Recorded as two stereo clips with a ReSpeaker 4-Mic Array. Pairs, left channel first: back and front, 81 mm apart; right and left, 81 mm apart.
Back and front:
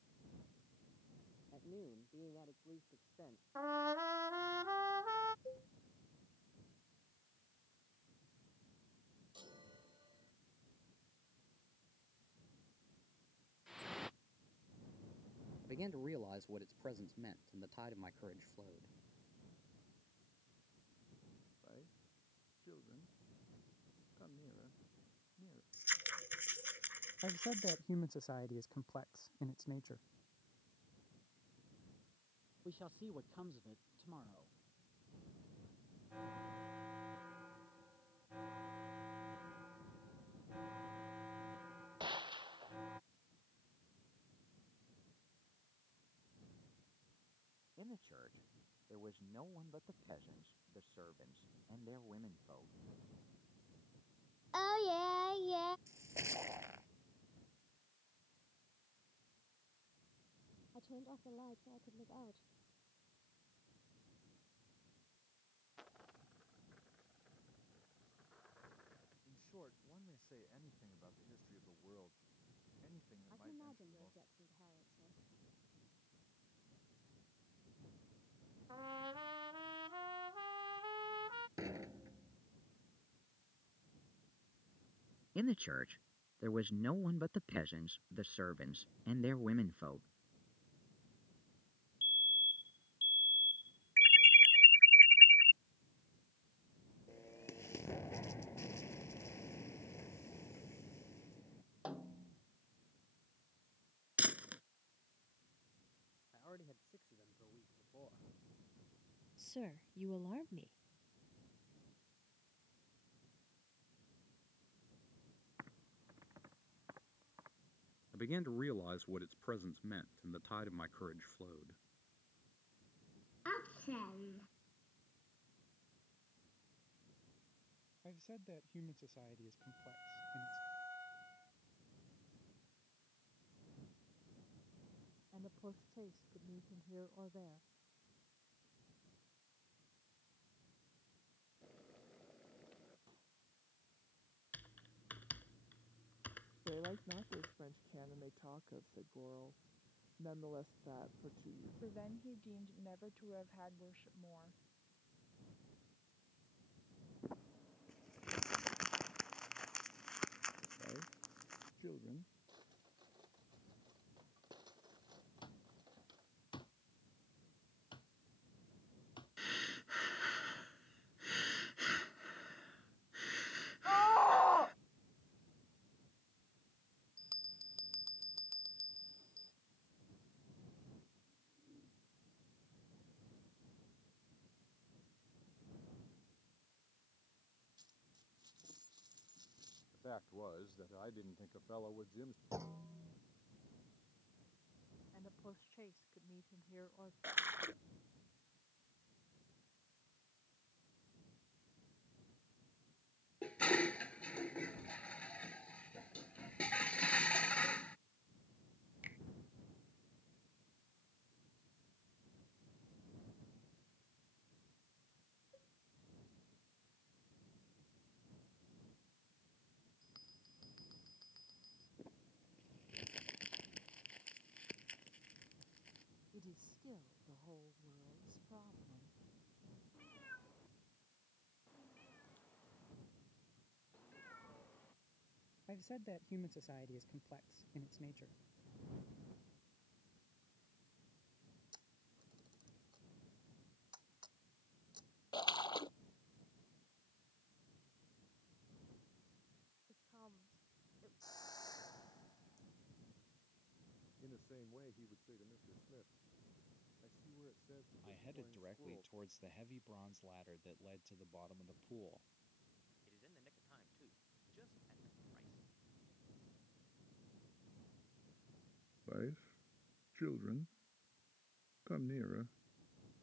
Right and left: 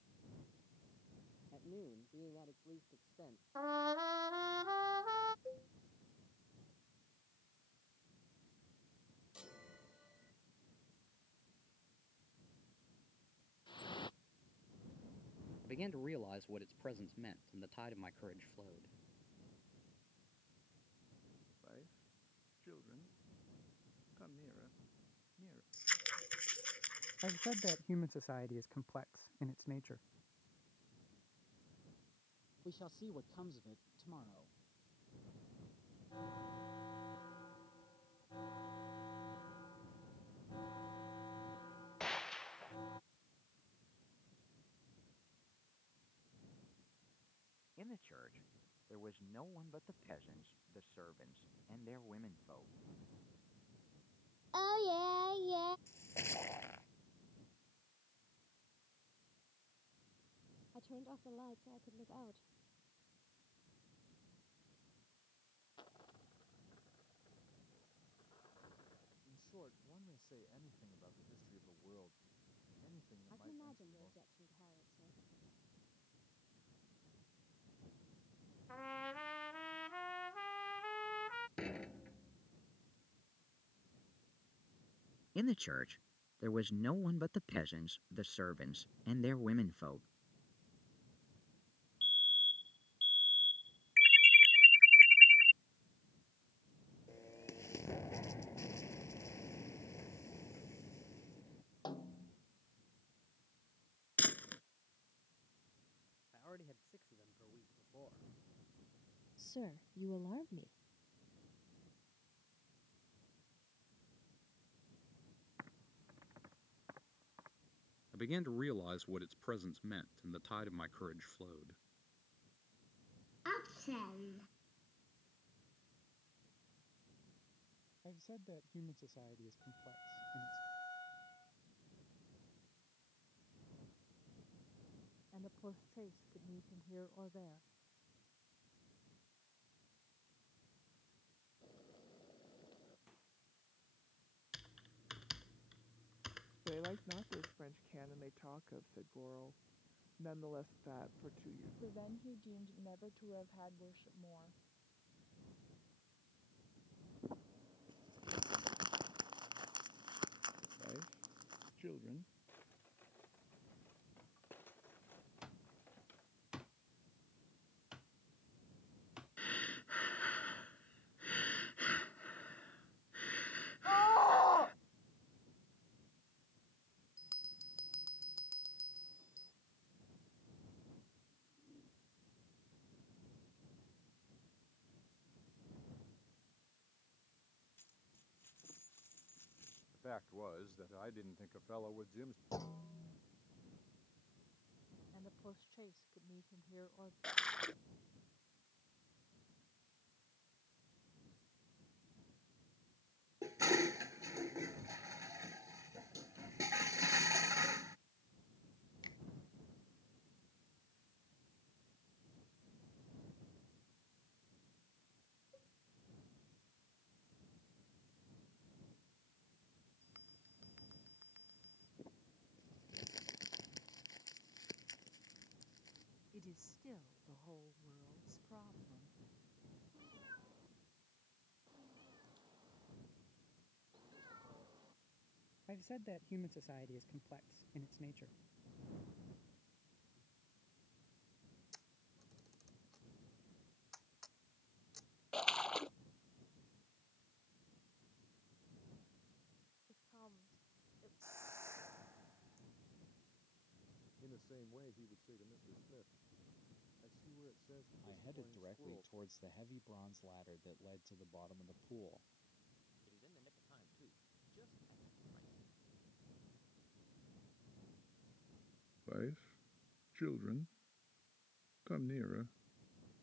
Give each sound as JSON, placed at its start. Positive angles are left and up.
{"t": 1.5, "sound": "a man speaking", "azimuth_deg": -145}
{"t": 3.5, "sound": "a trumpet", "azimuth_deg": 50}
{"t": 5.5, "sound": "a cowbell", "azimuth_deg": 175}
{"t": 9.3, "sound": "a chime", "azimuth_deg": 10}
{"t": 13.7, "sound": "dripping", "azimuth_deg": -85}
{"t": 15.6, "sound": "a man speaking", "azimuth_deg": -20}
{"t": 21.6, "sound": "a man speaking", "azimuth_deg": -170}
{"t": 25.7, "sound": "scissors", "azimuth_deg": -35}
{"t": 27.2, "sound": "a man speaking", "azimuth_deg": -155}
{"t": 32.6, "sound": "a man speaking", "azimuth_deg": -70}
{"t": 36.1, "sound": "an alarm", "azimuth_deg": -75}
{"t": 42.0, "sound": "a gunshot", "azimuth_deg": -5}
{"t": 47.8, "sound": "a man speaking", "azimuth_deg": -20}
{"t": 54.5, "sound": "singing", "azimuth_deg": 85}
{"t": 55.9, "sound": "a splash", "azimuth_deg": -45}
{"t": 60.7, "sound": "a woman speaking", "azimuth_deg": -170}
{"t": 65.8, "sound": "a dropped coin", "azimuth_deg": -90}
{"t": 69.2, "sound": "a man speaking", "azimuth_deg": -105}
{"t": 73.3, "sound": "a woman speaking", "azimuth_deg": -50}
{"t": 78.7, "sound": "a trumpet", "azimuth_deg": -15}
{"t": 81.6, "sound": "dishes clattering", "azimuth_deg": -15}
{"t": 85.3, "sound": "a man speaking", "azimuth_deg": 10}
{"t": 92.0, "sound": "a fire alarm", "azimuth_deg": -170}
{"t": 94.0, "sound": "an alarm", "azimuth_deg": -170}
{"t": 97.1, "sound": "an explosion", "azimuth_deg": -135}
{"t": 101.8, "sound": "a snare drum", "azimuth_deg": -75}
{"t": 104.2, "sound": "crumpling", "azimuth_deg": -50}
{"t": 106.3, "sound": "a man speaking", "azimuth_deg": -145}
{"t": 109.4, "sound": "a woman speaking", "azimuth_deg": -85}
{"t": 115.6, "sound": "typing on a keyboard", "azimuth_deg": 45}
{"t": 118.1, "sound": "a man speaking", "azimuth_deg": 175}
{"t": 123.5, "sound": "a child speaking", "azimuth_deg": 180}
{"t": 128.0, "sound": "a man speaking", "azimuth_deg": -100}
{"t": 129.6, "sound": "a violin", "azimuth_deg": -60}
{"t": 135.3, "sound": "a woman speaking", "azimuth_deg": -30}
{"t": 141.6, "sound": "boiling", "azimuth_deg": -100}
{"t": 143.1, "sound": "a microwave", "azimuth_deg": 5}
{"t": 144.5, "sound": "typing on a keyboard", "azimuth_deg": 170}
{"t": 146.7, "sound": "a woman speaking", "azimuth_deg": 15}
{"t": 151.8, "sound": "a woman speaking", "azimuth_deg": -105}
{"t": 157.2, "sound": "crumpling", "azimuth_deg": 95}
{"t": 160.8, "sound": "a man speaking", "azimuth_deg": 165}
{"t": 162.5, "sound": "a drawer", "azimuth_deg": -25}
{"t": 165.4, "sound": "an alarm clock", "azimuth_deg": 170}
{"t": 169.4, "sound": "breathing", "azimuth_deg": -90}
{"t": 173.8, "sound": "a scream", "azimuth_deg": -105}
{"t": 177.2, "sound": "a bell", "azimuth_deg": -45}
{"t": 181.3, "sound": "a whoosh", "azimuth_deg": -20}
{"t": 187.8, "sound": "a dropped coin", "azimuth_deg": -30}
{"t": 189.9, "sound": "a man speaking", "azimuth_deg": -170}
{"t": 192.5, "sound": "a clunk", "azimuth_deg": -50}
{"t": 195.1, "sound": "a woman speaking", "azimuth_deg": -120}
{"t": 197.2, "sound": "a splash", "azimuth_deg": -20}
{"t": 203.4, "sound": "dishes clattering", "azimuth_deg": 110}
{"t": 209.0, "sound": "a finger snap", "azimuth_deg": -70}
{"t": 215.5, "sound": "a cowbell", "azimuth_deg": -160}
{"t": 220.0, "sound": "a bell", "azimuth_deg": 150}
{"t": 222.0, "sound": "crumpling", "azimuth_deg": -110}
{"t": 226.3, "sound": "a woman speaking", "azimuth_deg": 5}
{"t": 229.9, "sound": "a cat meowing", "azimuth_deg": 110}
{"t": 235.7, "sound": "a man speaking", "azimuth_deg": -140}
{"t": 241.7, "sound": "a camera shutter", "azimuth_deg": -5}
{"t": 245.3, "sound": "a splash", "azimuth_deg": -170}
{"t": 249.9, "sound": "a woman speaking", "azimuth_deg": -55}
{"t": 251.2, "sound": "a hiss", "azimuth_deg": 145}
{"t": 254.2, "sound": "a man speaking", "azimuth_deg": -120}
{"t": 258.0, "sound": "a man speaking", "azimuth_deg": -85}
{"t": 263.1, "sound": "a man speaking", "azimuth_deg": -90}
{"t": 269.1, "sound": "a man speaking", "azimuth_deg": 25}